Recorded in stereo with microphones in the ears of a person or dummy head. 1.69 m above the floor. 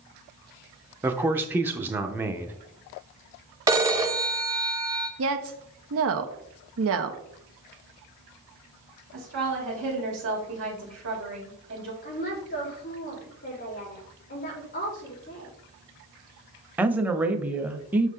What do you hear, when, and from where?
1.0 s a man speaking: 10° right (ahead or behind), 0.8 m
3.7 s a phone ringing: 15° right (ahead or behind), 0.6 m
5.2 s a woman speaking: 70° right (ahead or behind), 1.0 m
9.1 s a woman speaking: 60° right (ahead or behind), 3.5 m
12.0 s a woman speaking: 40° left (ahead or behind), 3.5 m
16.8 s a woman speaking: 10° right (ahead or behind), 0.8 m